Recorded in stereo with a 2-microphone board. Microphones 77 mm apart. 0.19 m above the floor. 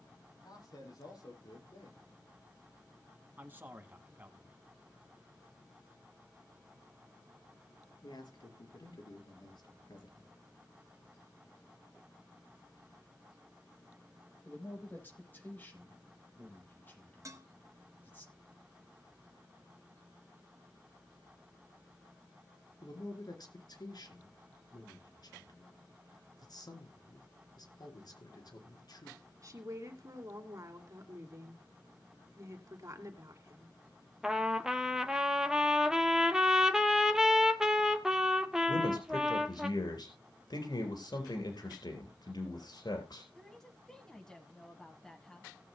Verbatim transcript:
Offset is also good, good. I'm sorry, Helen. He asked if he could interview him as the president. With a morbid expectation, Remington chewed on. With a morbid expectation, Remington chewed on, that someone is always going to tell him the truth. She waited for a long while without moving. They had forgotten about him. Loomis pricked up his ears, thinking it was something interesting to do with sex. There ain't a thing I don't know about that house.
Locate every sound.
0.4 s a man speaking: 60° left (ahead or behind), 5.5 m
3.4 s a man speaking: 25° right (ahead or behind), 1.9 m
8.0 s a man speaking: 70° left (ahead or behind), 3.5 m
14.4 s a man speaking: 25° left (ahead or behind), 6 m
17.2 s dishes clattering: 40° right (ahead or behind), 1.1 m
22.8 s a man speaking: 60° left (ahead or behind), 3 m
29.4 s a woman speaking: 45° right (ahead or behind), 2.5 m
34.2 s a trumpet: 10° right (ahead or behind), 1.0 m
38.7 s a man speaking: 65° left (ahead or behind), 3.5 m
43.4 s a woman speaking: 10° left (ahead or behind), 1.4 m